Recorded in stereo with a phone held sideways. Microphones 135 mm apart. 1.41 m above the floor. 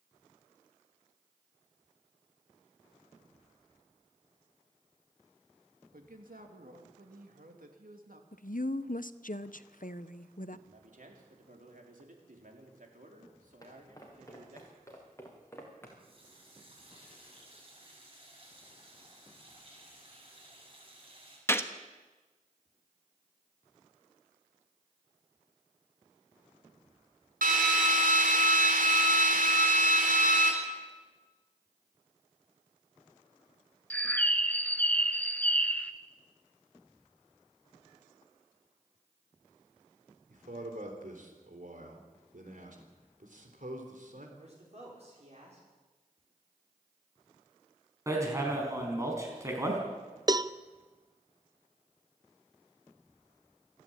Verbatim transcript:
You must judge fairly without. Happy chance that the burglar had visited these men in exact order, so arrogant in your deck. Thought about this a while, then asked, but suppose the sun... Where's the folks, he asked. Ledge hammer on mulch, take one.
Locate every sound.
5.9 s a woman speaking: 80° right, 2.5 m
8.3 s a woman speaking: 70° left (ahead or behind), 0.8 m
10.7 s a man speaking: 70° right (ahead or behind), 3.5 m
13.6 s footsteps: 25° left (ahead or behind), 6 m; by 15.9 s 15° left (ahead or behind), 5 m
16.0 s a running tap: 40° right (ahead or behind), 7.5 m
21.5 s a gunshot: 15° left (ahead or behind), 1.1 m
27.4 s a drill: 75° right (ahead or behind), 3.5 m
33.9 s a bird: 10° left (ahead or behind), 0.9 m
40.3 s a man speaking: 65° right (ahead or behind), 3.5 m
44.4 s a man speaking: 50° right (ahead or behind), 5 m
48.1 s hammering: 20° right (ahead or behind), 4 m
50.3 s a cowbell: 25° right (ahead or behind), 0.5 m